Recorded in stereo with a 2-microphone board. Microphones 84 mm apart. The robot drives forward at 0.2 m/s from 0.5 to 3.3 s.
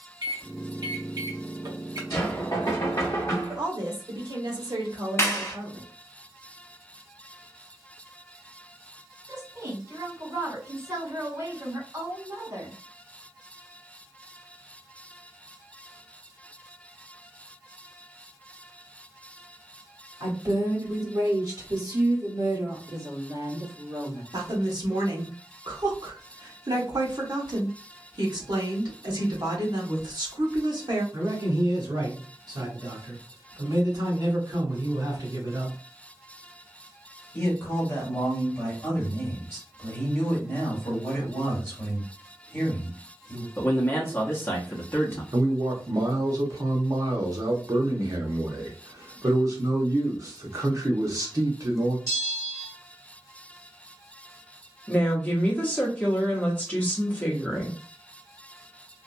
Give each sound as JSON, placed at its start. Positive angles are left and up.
{"t": 0.2, "sound": "a microwave", "side_deg": -55, "distance_m": 0.7}
{"t": 2.1, "sound": "knocking", "side_deg": 45, "distance_m": 0.9}
{"t": 3.5, "sound": "a woman speaking", "side_deg": -60, "distance_m": 0.8}
{"t": 5.2, "sound": "a clap", "side_deg": 35, "distance_m": 0.7}
{"t": 9.3, "sound": "a woman speaking", "side_deg": -40, "distance_m": 1.9}
{"t": 20.2, "sound": "a woman speaking", "side_deg": -50, "distance_m": 1.6}
{"t": 22.9, "sound": "a woman speaking", "side_deg": -40, "distance_m": 1.3}
{"t": 24.3, "sound": "a woman speaking", "side_deg": -60, "distance_m": 1.0}
{"t": 31.1, "sound": "a man speaking", "side_deg": -55, "distance_m": 1.5}
{"t": 37.3, "sound": "a man speaking", "side_deg": 25, "distance_m": 1.7}
{"t": 43.6, "sound": "a man speaking", "side_deg": 25, "distance_m": 0.7}
{"t": 45.3, "sound": "a man speaking", "side_deg": -45, "distance_m": 0.8}
{"t": 52.1, "sound": "a bell", "side_deg": 40, "distance_m": 1.4}
{"t": 54.9, "sound": "a woman speaking", "side_deg": 15, "distance_m": 1.1}